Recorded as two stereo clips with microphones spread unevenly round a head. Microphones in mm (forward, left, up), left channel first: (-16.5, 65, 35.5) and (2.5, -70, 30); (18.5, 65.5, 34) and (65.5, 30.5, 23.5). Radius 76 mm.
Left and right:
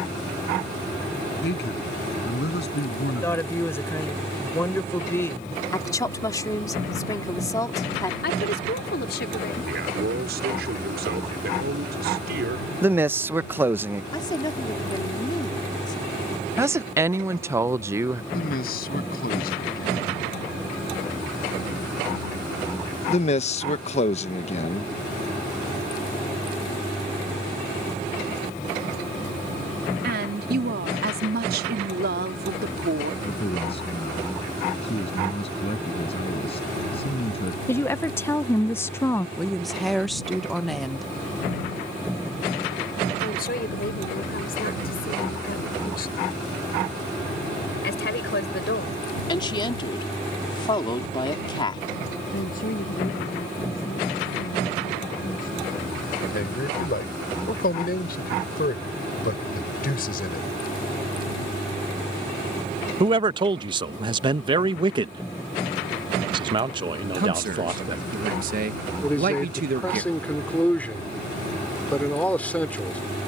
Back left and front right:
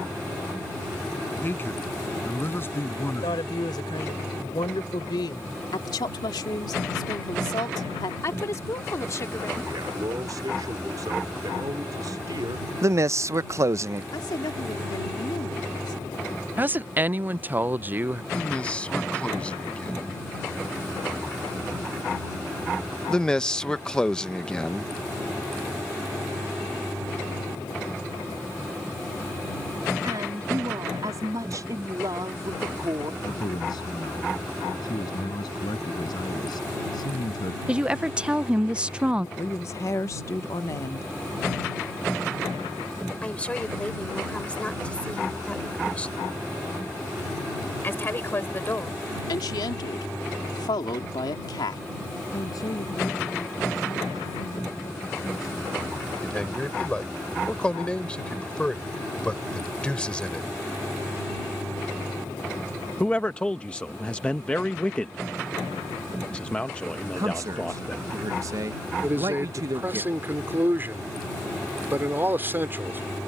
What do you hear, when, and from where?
1.4 s a man speaking: 90° left; by 4.1 s 100° left
3.1 s a woman speaking: 170° left
5.7 s a woman speaking: 165° left
8.2 s a woman speaking: 105° left
9.7 s a man speaking: 80° right
12.8 s a man speaking: 10° right
14.1 s a woman speaking: 160° left
16.6 s a woman speaking: 25° right
18.3 s a man speaking: 75° left
23.1 s a man speaking: 60° left
30.0 s a woman speaking: 85° right
33.2 s a man speaking: 150° left
37.7 s a woman speaking: 25° left
39.4 s a woman speaking: 170° right
43.2 s a woman speaking: 75° left
47.8 s a woman speaking: 90° left
49.3 s a woman speaking: 155° left
52.3 s a woman speaking: 125° left
56.2 s a man speaking: 70° left
63.0 s a man speaking: 135° right
67.2 s a man speaking: 65° right
69.0 s a man speaking: 20° left